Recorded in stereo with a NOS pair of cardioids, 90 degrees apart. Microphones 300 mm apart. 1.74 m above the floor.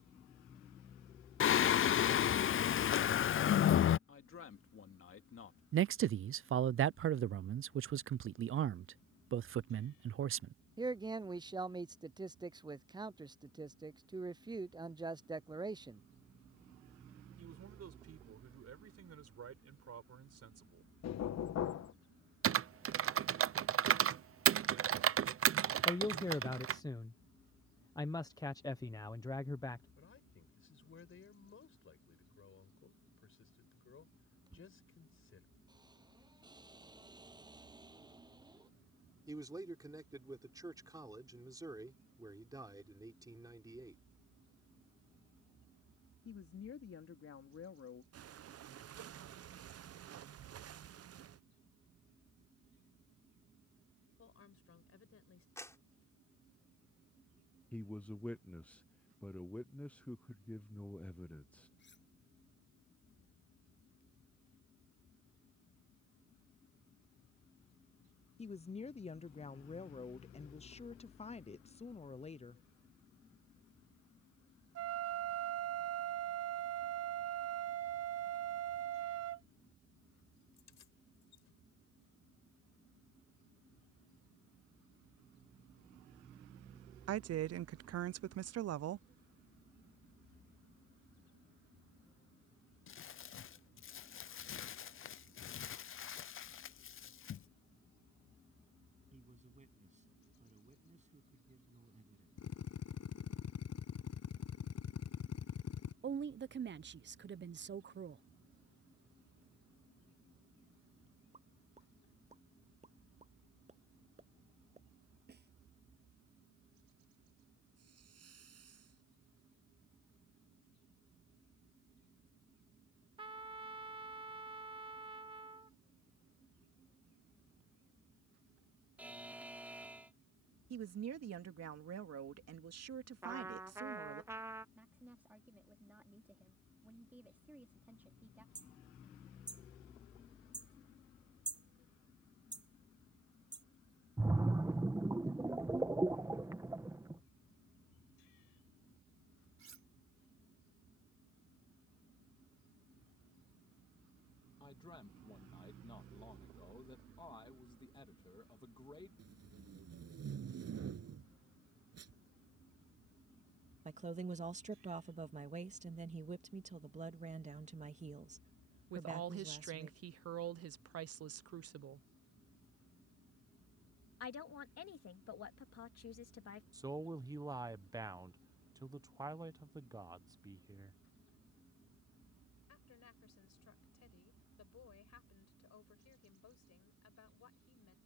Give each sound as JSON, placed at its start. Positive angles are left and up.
{"t": 1.4, "sound": "singing", "azimuth_deg": 45}
{"t": 4.1, "sound": "a man speaking", "azimuth_deg": 50}
{"t": 5.7, "sound": "a man speaking", "azimuth_deg": -45}
{"t": 10.8, "sound": "a man speaking", "azimuth_deg": -15}
{"t": 17.4, "sound": "a man speaking", "azimuth_deg": -55}
{"t": 21.0, "sound": "knocking", "azimuth_deg": 60}
{"t": 22.4, "sound": "typing on a keyboard", "azimuth_deg": -45}
{"t": 25.9, "sound": "a man speaking", "azimuth_deg": 15}
{"t": 30.0, "sound": "a man speaking", "azimuth_deg": 45}
{"t": 34.5, "sound": "a squeak", "azimuth_deg": -15}
{"t": 39.3, "sound": "a man speaking", "azimuth_deg": -10}
{"t": 46.2, "sound": "a woman speaking", "azimuth_deg": 50}
{"t": 48.1, "sound": "breathing", "azimuth_deg": -55}
{"t": 54.2, "sound": "a woman speaking", "azimuth_deg": 50}
{"t": 55.6, "sound": "a clap", "azimuth_deg": 10}
{"t": 57.7, "sound": "a man speaking", "azimuth_deg": 5}
{"t": 61.8, "sound": "cutlery clinking", "azimuth_deg": 40}
{"t": 68.4, "sound": "a woman speaking", "azimuth_deg": 20}
{"t": 74.8, "sound": "a flute", "azimuth_deg": -55}
{"t": 80.6, "sound": "keys jangling", "azimuth_deg": 65}
{"t": 87.1, "sound": "a woman speaking", "azimuth_deg": -55}
{"t": 92.9, "sound": "crumpling", "azimuth_deg": 45}
{"t": 99.1, "sound": "a man speaking", "azimuth_deg": -25}
{"t": 102.4, "sound": "a drill", "azimuth_deg": 55}
{"t": 106.0, "sound": "a woman speaking", "azimuth_deg": -35}
{"t": 111.3, "sound": "a pop", "azimuth_deg": -20}
{"t": 115.3, "sound": "a snare drum", "azimuth_deg": -35}
{"t": 117.8, "sound": "a hiss", "azimuth_deg": -55}
{"t": 123.2, "sound": "a trumpet", "azimuth_deg": -15}
{"t": 129.0, "sound": "a buzzer", "azimuth_deg": -5}
{"t": 130.7, "sound": "a woman speaking", "azimuth_deg": -60}
{"t": 133.2, "sound": "a trumpet", "azimuth_deg": -10}
{"t": 134.8, "sound": "a woman speaking", "azimuth_deg": -5}
{"t": 138.6, "sound": "hammering", "azimuth_deg": -15}
{"t": 144.2, "sound": "a splash", "azimuth_deg": -10}
{"t": 149.6, "sound": "cutlery clinking", "azimuth_deg": -45}
{"t": 154.6, "sound": "a man speaking", "azimuth_deg": 15}
{"t": 159.2, "sound": "tape being pulled", "azimuth_deg": -55}
{"t": 163.8, "sound": "a woman speaking", "azimuth_deg": -25}
{"t": 168.9, "sound": "a woman speaking", "azimuth_deg": -55}
{"t": 174.2, "sound": "a woman speaking", "azimuth_deg": 55}
{"t": 176.7, "sound": "a man speaking", "azimuth_deg": -10}
{"t": 182.7, "sound": "a woman speaking", "azimuth_deg": 60}